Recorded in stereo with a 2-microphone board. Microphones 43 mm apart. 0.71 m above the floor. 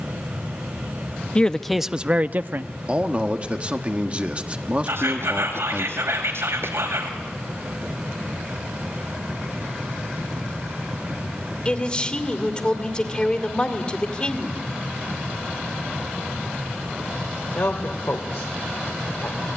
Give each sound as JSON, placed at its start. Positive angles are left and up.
{"t": 1.4, "sound": "a man speaking", "side_deg": 25, "distance_m": 0.6}
{"t": 2.9, "sound": "a man speaking", "side_deg": -25, "distance_m": 1.4}
{"t": 4.9, "sound": "whispering", "side_deg": -75, "distance_m": 5.0}
{"t": 11.7, "sound": "a man speaking", "side_deg": 20, "distance_m": 2.0}
{"t": 17.6, "sound": "a woman speaking", "side_deg": 70, "distance_m": 2.5}